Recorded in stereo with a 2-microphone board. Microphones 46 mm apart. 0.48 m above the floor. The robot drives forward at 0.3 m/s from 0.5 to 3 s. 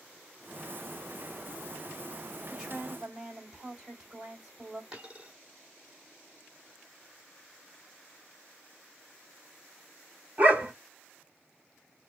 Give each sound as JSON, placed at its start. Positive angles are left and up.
{"t": 2.5, "sound": "a woman speaking", "side_deg": -15, "distance_m": 2.0}
{"t": 4.9, "sound": "a dropped coin", "side_deg": -20, "distance_m": 2.0}
{"t": 10.4, "sound": "a dog barking", "side_deg": -35, "distance_m": 1.0}